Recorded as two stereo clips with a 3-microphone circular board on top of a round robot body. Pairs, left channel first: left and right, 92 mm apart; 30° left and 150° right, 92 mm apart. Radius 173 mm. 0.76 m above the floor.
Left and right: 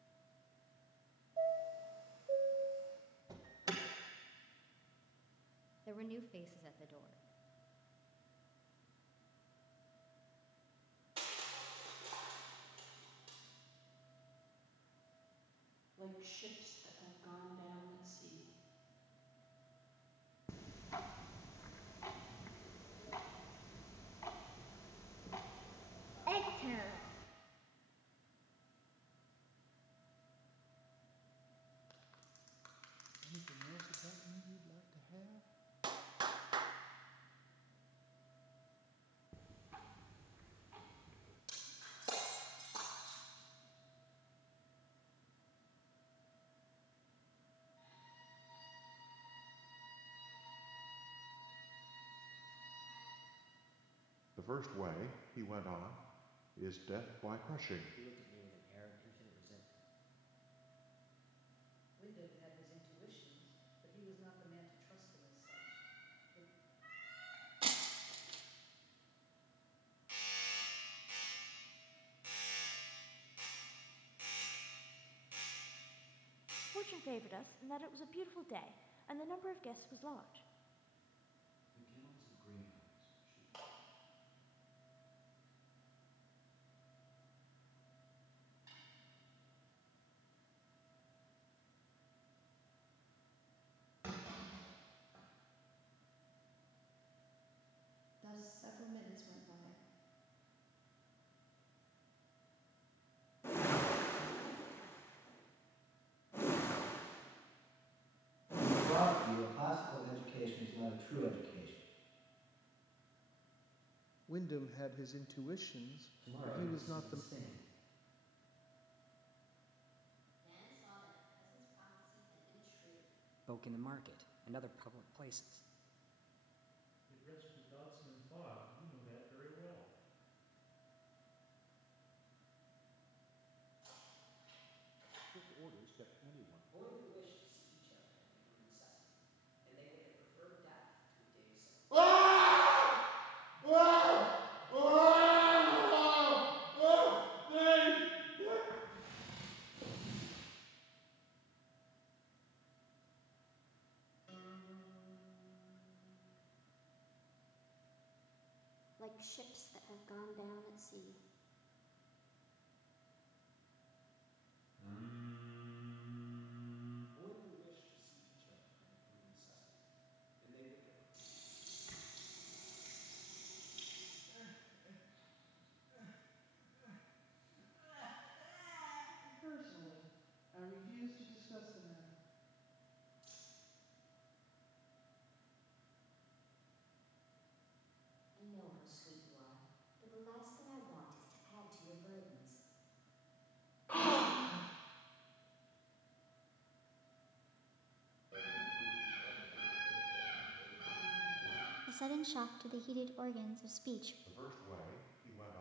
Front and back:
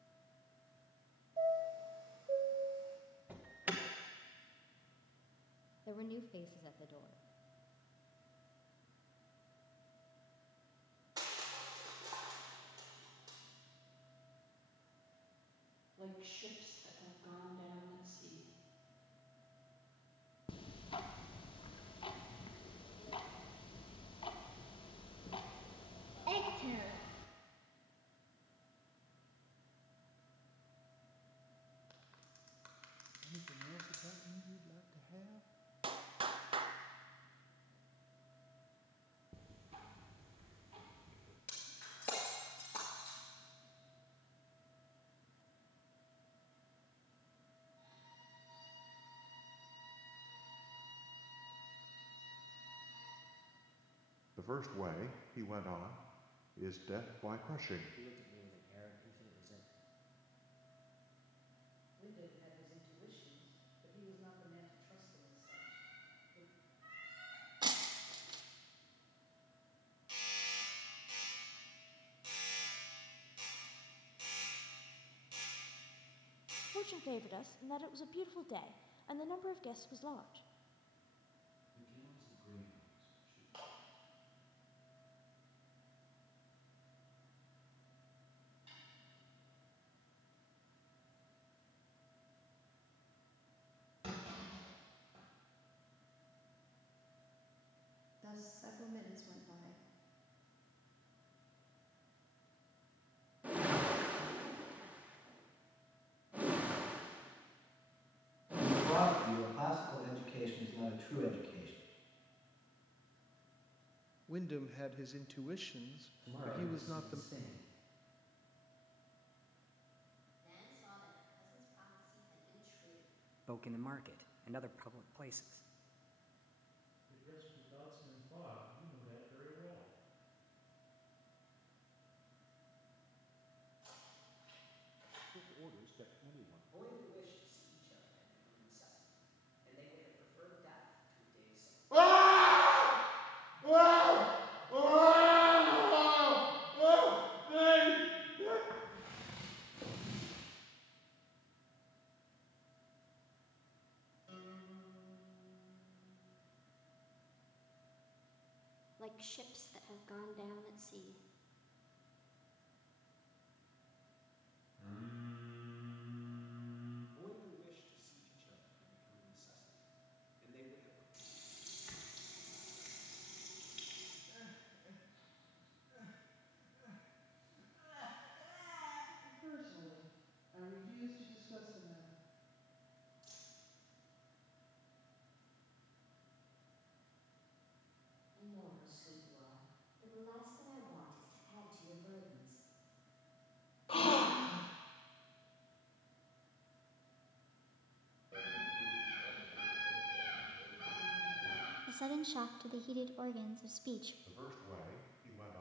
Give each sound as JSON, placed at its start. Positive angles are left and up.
{"t": 1.4, "sound": "a chime", "azimuth_deg": -115, "distance_m": 1.8}
{"t": 3.3, "sound": "an alarm", "azimuth_deg": -85, "distance_m": 1.5}
{"t": 5.9, "sound": "a woman speaking", "azimuth_deg": 0, "distance_m": 0.6}
{"t": 11.2, "sound": "crushing", "azimuth_deg": -105, "distance_m": 0.8}
{"t": 16.0, "sound": "a woman speaking", "azimuth_deg": -145, "distance_m": 2.5}
{"t": 20.5, "sound": "ticking", "azimuth_deg": 35, "distance_m": 0.7}
{"t": 26.3, "sound": "a child speaking", "azimuth_deg": -160, "distance_m": 0.7}
{"t": 31.9, "sound": "a crack", "azimuth_deg": 150, "distance_m": 1.5}
{"t": 33.2, "sound": "a man speaking", "azimuth_deg": -110, "distance_m": 0.8}
{"t": 35.8, "sound": "a clap", "azimuth_deg": -130, "distance_m": 0.5}
{"t": 39.3, "sound": "ticking", "azimuth_deg": -155, "distance_m": 0.7}
{"t": 41.5, "sound": "breaking glass", "azimuth_deg": -40, "distance_m": 1.5}
{"t": 47.8, "sound": "a violin", "azimuth_deg": 160, "distance_m": 0.8}
{"t": 54.4, "sound": "a man speaking", "azimuth_deg": -115, "distance_m": 0.7}
{"t": 58.0, "sound": "a man speaking", "azimuth_deg": -140, "distance_m": 1.2}
{"t": 62.0, "sound": "a man speaking", "azimuth_deg": 180, "distance_m": 4.5}
{"t": 65.4, "sound": "a cat meowing", "azimuth_deg": 180, "distance_m": 4.0}
{"t": 67.6, "sound": "breaking glass", "azimuth_deg": -110, "distance_m": 0.6}
{"t": 70.1, "sound": "a doorbell", "azimuth_deg": -155, "distance_m": 3.0}
{"t": 76.7, "sound": "a woman speaking", "azimuth_deg": 25, "distance_m": 0.5}
{"t": 81.7, "sound": "a man speaking", "azimuth_deg": -170, "distance_m": 4.0}
{"t": 83.5, "sound": "a clap", "azimuth_deg": -175, "distance_m": 4.5}
{"t": 88.7, "sound": "a snare drum", "azimuth_deg": -145, "distance_m": 4.0}
{"t": 94.0, "sound": "a clunk", "azimuth_deg": -155, "distance_m": 3.0}
{"t": 98.2, "sound": "a woman speaking", "azimuth_deg": -90, "distance_m": 1.6}
{"t": 103.4, "sound": "a whoosh", "azimuth_deg": 145, "distance_m": 0.9}
{"t": 108.5, "sound": "a man speaking", "azimuth_deg": -70, "distance_m": 3.5}
{"t": 114.3, "sound": "a man speaking", "azimuth_deg": 120, "distance_m": 0.6}
{"t": 116.2, "sound": "a man speaking", "azimuth_deg": -100, "distance_m": 1.9}
{"t": 120.4, "sound": "a woman speaking", "azimuth_deg": -85, "distance_m": 4.5}
{"t": 123.5, "sound": "a man speaking", "azimuth_deg": -85, "distance_m": 0.5}
{"t": 127.1, "sound": "a man speaking", "azimuth_deg": 165, "distance_m": 4.0}
{"t": 133.8, "sound": "knocking", "azimuth_deg": -115, "distance_m": 5.0}
{"t": 135.3, "sound": "a man speaking", "azimuth_deg": -120, "distance_m": 0.7}
{"t": 136.7, "sound": "a man speaking", "azimuth_deg": -90, "distance_m": 4.0}
{"t": 141.9, "sound": "a scream", "azimuth_deg": -80, "distance_m": 3.0}
{"t": 148.7, "sound": "footsteps", "azimuth_deg": -80, "distance_m": 2.0}
{"t": 154.3, "sound": "a guitar", "azimuth_deg": 170, "distance_m": 3.0}
{"t": 159.0, "sound": "a woman speaking", "azimuth_deg": 105, "distance_m": 1.0}
{"t": 164.8, "sound": "singing", "azimuth_deg": -85, "distance_m": 4.5}
{"t": 167.1, "sound": "a man speaking", "azimuth_deg": -65, "distance_m": 3.0}
{"t": 171.1, "sound": "a running tap", "azimuth_deg": -65, "distance_m": 2.0}
{"t": 174.3, "sound": "crying", "azimuth_deg": -100, "distance_m": 3.0}
{"t": 179.4, "sound": "a woman speaking", "azimuth_deg": 180, "distance_m": 2.0}
{"t": 183.2, "sound": "a dropped coin", "azimuth_deg": -105, "distance_m": 5.5}
{"t": 188.4, "sound": "a woman speaking", "azimuth_deg": 180, "distance_m": 4.0}
{"t": 193.9, "sound": "a gasp", "azimuth_deg": 15, "distance_m": 0.7}
{"t": 198.3, "sound": "a scream", "azimuth_deg": -115, "distance_m": 4.5}
{"t": 201.9, "sound": "a woman speaking", "azimuth_deg": -125, "distance_m": 0.7}
{"t": 204.2, "sound": "a man speaking", "azimuth_deg": 155, "distance_m": 1.6}